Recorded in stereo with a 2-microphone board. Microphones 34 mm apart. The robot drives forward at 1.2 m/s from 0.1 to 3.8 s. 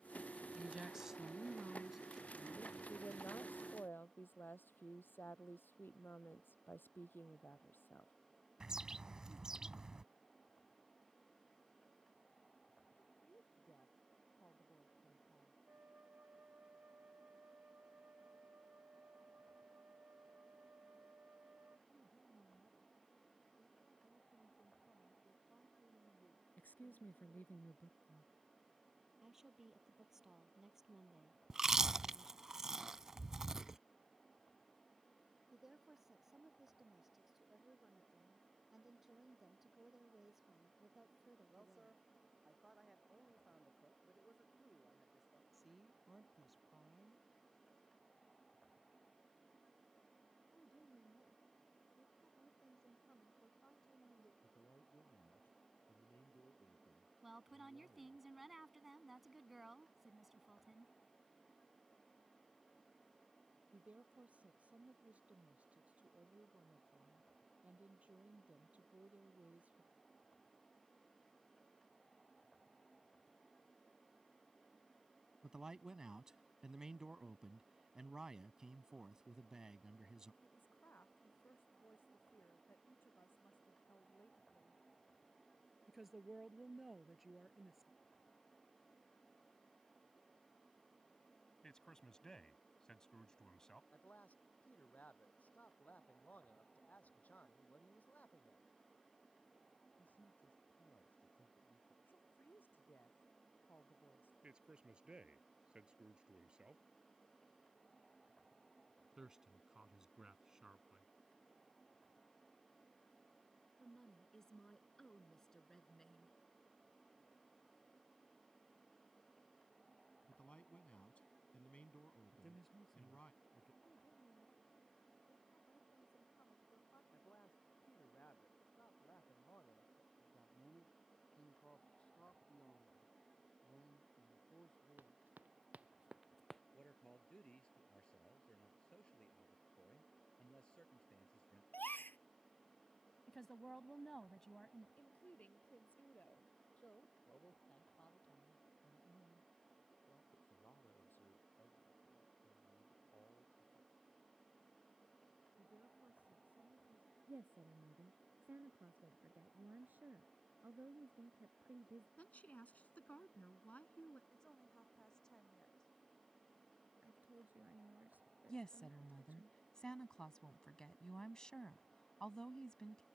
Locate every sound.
0.6 s a woman speaking: 20° right (ahead or behind); by 2.7 s 5° right (ahead or behind)
2.8 s a woman speaking: 75° left (ahead or behind); by 8.1 s 80° left
8.6 s a bird: 20° right (ahead or behind)
12.9 s a woman speaking: 50° left (ahead or behind)
15.7 s a flute: 85° right
21.9 s a woman speaking: centre (ahead or behind)
26.6 s a woman speaking: 60° left (ahead or behind)
29.2 s a woman speaking: 10° right (ahead or behind)
31.5 s chewing: 15° right (ahead or behind)
35.5 s a woman speaking: 10° right (ahead or behind)
41.5 s a man speaking: 5° right (ahead or behind)
45.5 s a woman speaking: centre (ahead or behind)
50.5 s a woman speaking: 15° left (ahead or behind)
54.4 s a man speaking: 75° left (ahead or behind)
57.2 s a woman speaking: 5° right (ahead or behind)
63.7 s a woman speaking: 45° right (ahead or behind)
75.4 s a man speaking: 20° right (ahead or behind)
80.4 s a woman speaking: 85° left
85.9 s a woman speaking: 5° right (ahead or behind)
91.6 s a man speaking: 20° left (ahead or behind)
93.9 s a man speaking: 50° left (ahead or behind)
100.0 s a man speaking: 55° left (ahead or behind)
102.0 s a woman speaking: 70° left (ahead or behind)
104.4 s a man speaking: 25° right (ahead or behind)
109.2 s a man speaking: 20° right (ahead or behind)
113.8 s a woman speaking: 15° left (ahead or behind)
120.3 s a man speaking: 40° left (ahead or behind)
122.3 s a man speaking: 5° left (ahead or behind)
123.8 s a woman speaking: 65° left (ahead or behind)
127.1 s a man speaking: 70° left (ahead or behind)
130.2 s a man speaking: 30° left (ahead or behind)
135.0 s running footsteps: 70° right (ahead or behind); by 136.6 s 10° left (ahead or behind)
136.7 s a man speaking: 30° left (ahead or behind)
141.7 s a gasp: 80° left
143.3 s a woman speaking: 15° left (ahead or behind)
145.0 s a woman speaking: 45° left (ahead or behind)
146.8 s a man speaking: 35° left (ahead or behind)
150.3 s a man speaking: 65° left (ahead or behind)
155.6 s a woman speaking: 50° right (ahead or behind)
157.3 s a woman speaking: 65° right (ahead or behind)
162.2 s a woman speaking: 50° left (ahead or behind)
164.3 s a woman speaking: 20° left (ahead or behind)
167.0 s a woman speaking: 55° right (ahead or behind)
168.5 s a woman speaking: 25° left (ahead or behind)